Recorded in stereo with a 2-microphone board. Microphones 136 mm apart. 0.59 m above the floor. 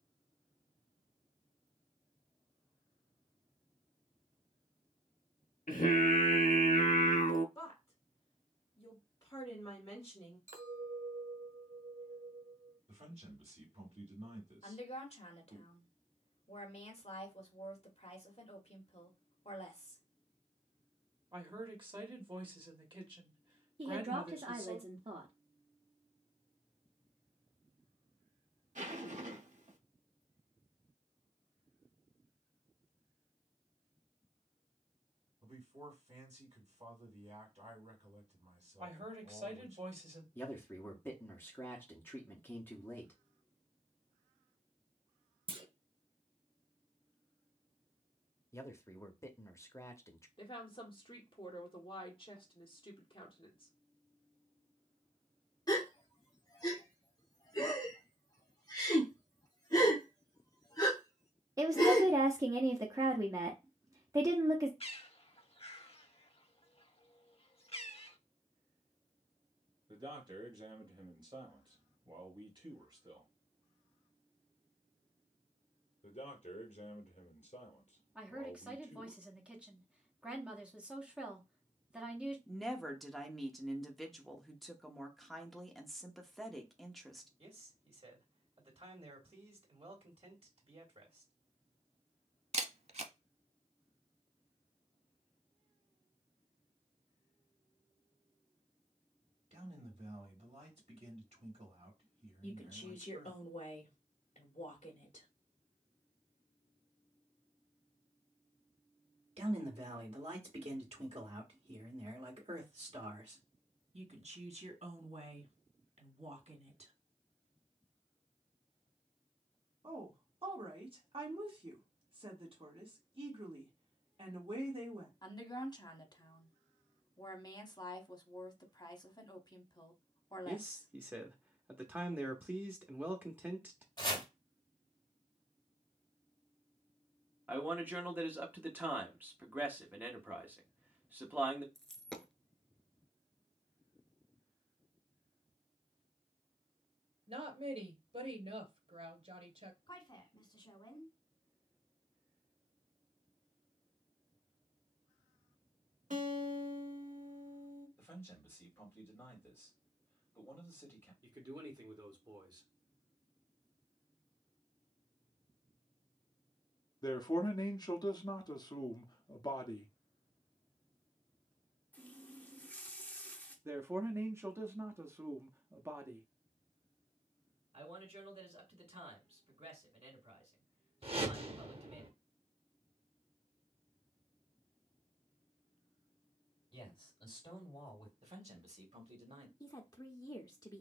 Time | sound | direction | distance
5.7 | singing | 80° left | 0.8 m
7.5 | a woman speaking | 25° left (ahead or behind) | 1.7 m
10.5 | a clink | 75° right (ahead or behind) | 1.0 m
12.9 | a man speaking | 55° right (ahead or behind) | 2.5 m
14.6 | a woman speaking | 55° left (ahead or behind) | 1.4 m
21.3 | a woman speaking | 35° right (ahead or behind) | 1.4 m
23.8 | a woman speaking | 45° right (ahead or behind) | 0.8 m
28.8 | a zipper | 65° right (ahead or behind) | 1.0 m
35.4 | a man speaking | 55° right (ahead or behind) | 2.5 m
38.8 | a woman speaking | 60° right (ahead or behind) | 2.5 m
40.4 | a man speaking | 15° left (ahead or behind) | 1.0 m
45.5 | a clunk | 40° right (ahead or behind) | 0.7 m
48.5 | a man speaking | 20° left (ahead or behind) | 0.7 m
50.4 | a woman speaking | 40° left (ahead or behind) | 1.6 m
55.7 | a gasp | 30° left (ahead or behind) | 1.3 m
61.6 | a woman speaking | 25° right (ahead or behind) | 0.7 m
64.8 | a bird | 45° left (ahead or behind) | 0.5 m
69.9 | a man speaking | 40° right (ahead or behind) | 1.8 m
76.0 | a man speaking | 55° left (ahead or behind) | 1.9 m
78.2 | a woman speaking | 10° right (ahead or behind) | 1.2 m
82.5 | a woman speaking | centre (ahead or behind) | 0.8 m
87.4 | a man speaking | 50° right (ahead or behind) | 2.5 m
92.5 | a camera shutter | 55° right (ahead or behind) | 0.6 m
99.5 | a man speaking | 55° right (ahead or behind) | 2.5 m
102.4 | a woman speaking | 65° left (ahead or behind) | 1.5 m
109.4 | a man speaking | 50° right (ahead or behind) | 2 m
113.9 | a woman speaking | 55° right (ahead or behind) | 2.5 m
119.8 | a woman speaking | 45° right (ahead or behind) | 1.8 m
125.2 | a woman speaking | 30° left (ahead or behind) | 0.9 m
130.4 | a man speaking | 15° right (ahead or behind) | 0.7 m
134.0 | chopping | 35° left (ahead or behind) | 2.5 m
137.5 | a man speaking | 15° right (ahead or behind) | 1.0 m
141.8 | a dropped coin | 5° left (ahead or behind) | 0.6 m
147.3 | a woman speaking | 55° right (ahead or behind) | 1.9 m
149.9 | a woman speaking | 30° left (ahead or behind) | 2.5 m
156.1 | a guitar | 70° right (ahead or behind) | 1.3 m
158.0 | a man speaking | 15° left (ahead or behind) | 2 m
161.2 | a man speaking | 30° right (ahead or behind) | 1.3 m
167.0 | a man speaking | 30° left (ahead or behind) | 0.7 m
171.9 | a running tap | 10° left (ahead or behind) | 0.8 m
173.7 | a man speaking | 20° right (ahead or behind) | 0.6 m
177.7 | a man speaking | 55° right (ahead or behind) | 2.5 m
181.0 | a whoosh | 45° right (ahead or behind) | 0.7 m
186.7 | a man speaking | 30° left (ahead or behind) | 2.5 m
188.2 | a man speaking | 55° right (ahead or behind) | 1.5 m
189.6 | a woman speaking | 30° left (ahead or behind) | 0.7 m